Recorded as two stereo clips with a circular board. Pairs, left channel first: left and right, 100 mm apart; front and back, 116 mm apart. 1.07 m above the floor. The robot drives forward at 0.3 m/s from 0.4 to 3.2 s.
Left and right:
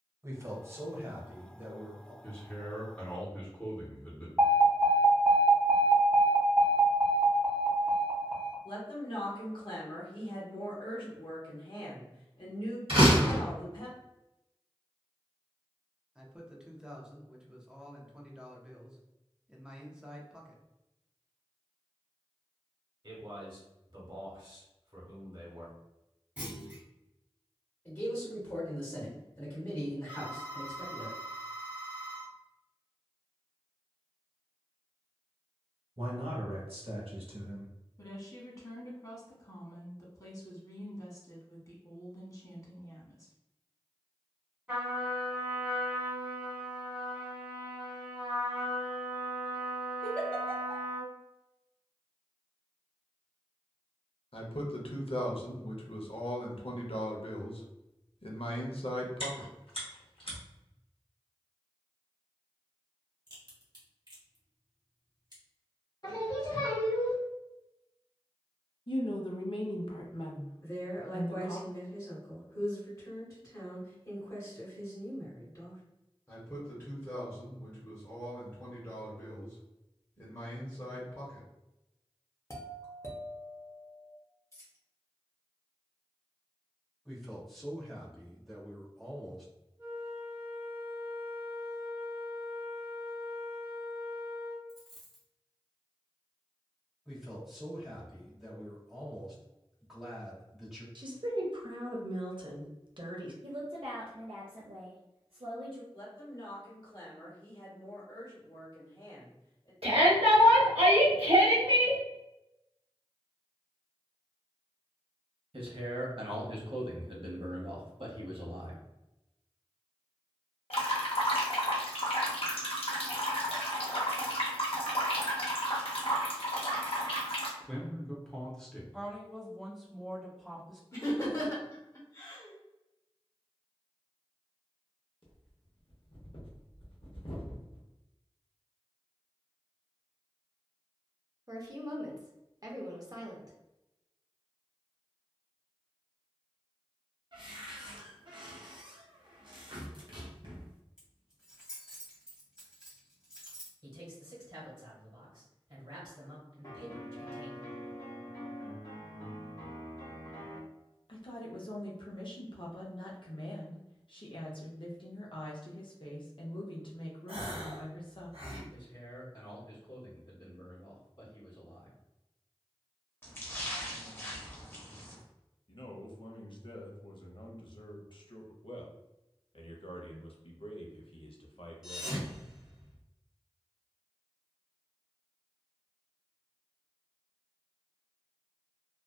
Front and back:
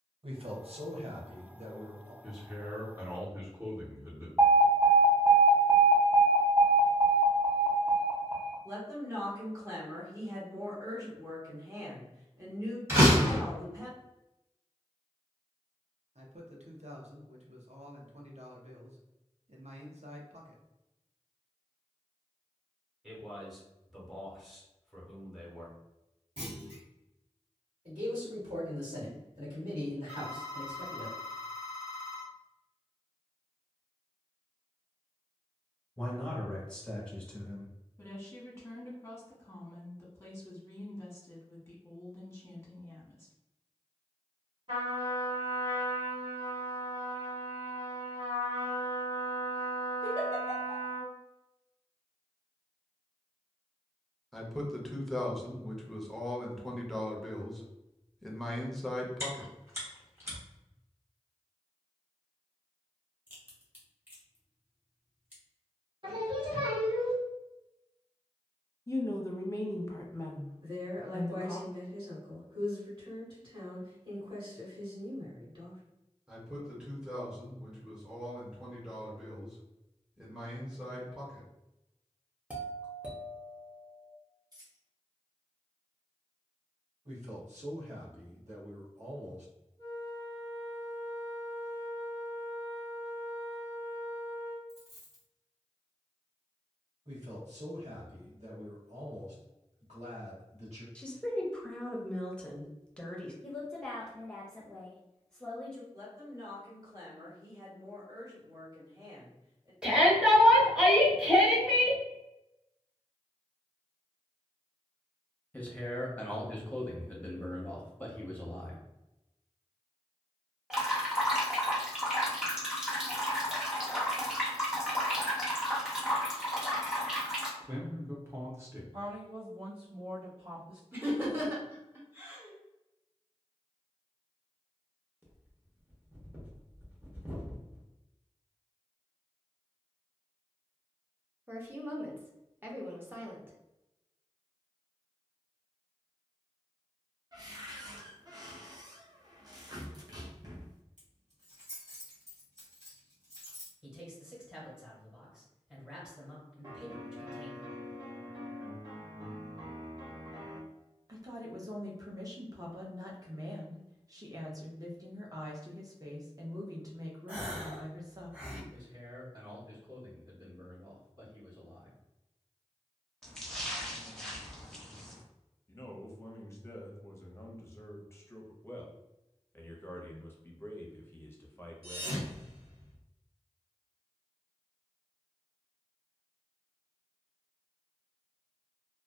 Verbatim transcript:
We felt so happy that we're His hair and all his clothing had been Let them knock and clamor. He had more urgent work in hand, and knew well the pen. I put the two thousand, which was all in twenty dollar bills, in my inside pocket. It was the boss for whom they were. It gave us a report in the Senate and a committee in the House and expected a... Why not erect statues to him? But as she returned across the common, the place was reinvested with the old enchanting Yamas. I put the two thousand, which was all in twenty dollar bills, in my inside pocket. You know the remaining part, madam. There, likewise, he met his uncle, who was returned to town in quest of his new married daughter. I put the two thousand, which was all in twenty dollar bills, in my inside pocket. We felt so happy that we were almost We felt so happy that we were almost glad the church. She's very proud of Milton. Dirty. He looked about in an absent way, slowly drew. Let them knock and clamor. He had more urgent work in hand. Ten dollars? Are you kidding me? His hair and all his clothing had been burned off, but he was alive. Clamoring upon the stage. Crowning was once more the pompous. For a few moments, everyone was silent. He takes the six tablets out of the box and wraps them up in the paper which contained them. I thought it was only permission, Papa, not command, she answered, lifting her eyes to his face and moving to make room for him by her side. His hair and all his clothing had been burned off, but he was alive. You know, Fleming's death was an undeserved stroke of well, and your guardian must be brave if he is to fight well.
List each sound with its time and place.
0.2 s a man speaking: 145° right, 0.5 m; by 2.1 s 165° right, 1.0 m
2.2 s a man speaking: 100° left, 0.7 m; by 4.3 s 145° left, 0.8 m
4.4 s an alarm: 145° right, 0.8 m
8.7 s a woman speaking: 120° left, 1.0 m
12.9 s a door slam: 115° right, 1.2 m
16.1 s a man speaking: 170° right, 0.6 m
23.0 s a man speaking: 90° right, 1.1 m
26.4 s a clunk: 160° right, 1.1 m
27.9 s a man speaking: 145° left, 1.5 m
30.1 s a phone ringing: 155° left, 1.5 m
36.0 s a man speaking: 80° right, 1.0 m
38.0 s a woman speaking: 55° left, 0.8 m
44.7 s a trumpet: 160° right, 1.5 m
50.0 s a giggle: 165° left, 1.0 m
54.3 s a man speaking: 90° left, 0.5 m
59.2 s chewing: 115° left, 0.9 m
63.3 s a crack: 110° right, 1.2 m
66.0 s singing: 135° left, 0.8 m
68.9 s a woman speaking: 60° left, 0.6 m
70.6 s a woman speaking: 135° left, 1.7 m
76.3 s a man speaking: 105° left, 0.8 m
82.5 s a doorbell: 110° left, 0.5 m
84.5 s a dropped coin: 135° left, 0.9 m
87.0 s a man speaking: straight behind, 1.0 m
89.8 s a flute: 130° right, 1.5 m
94.7 s a dropped coin: straight behind, 1.5 m
97.0 s a man speaking: 175° right, 1.3 m
101.0 s a woman speaking: 80° right, 0.6 m
103.4 s a woman speaking: 80° right, 0.5 m
105.9 s a woman speaking: 125° left, 1.2 m
109.8 s a shout: 95° right, 1.1 m
115.5 s a man speaking: 75° right, 0.7 m
120.7 s dripping: 95° left, 0.8 m
127.6 s a man speaking: 160° left, 0.6 m
128.9 s a woman speaking: straight behind, 0.7 m
130.9 s laughter: 120° left, 0.9 m
135.2 s breathing: 110° left, 0.7 m
141.5 s a woman speaking: 115° right, 0.6 m
147.3 s a cupboard door: 125° right, 0.6 m
151.0 s keys jangling: 170° right, 1.4 m
153.8 s a man speaking: 100° right, 1.2 m
156.6 s a piano: 130° left, 0.9 m
161.1 s a woman speaking: 120° left, 0.5 m
167.3 s a gasp: 105° right, 0.7 m
168.7 s a man speaking: 130° left, 1.1 m
173.2 s a splash: 75° left, 0.6 m
175.7 s a man speaking: 65° left, 0.5 m
178.6 s a man speaking: 70° left, 0.5 m
181.8 s a thud: 170° right, 0.9 m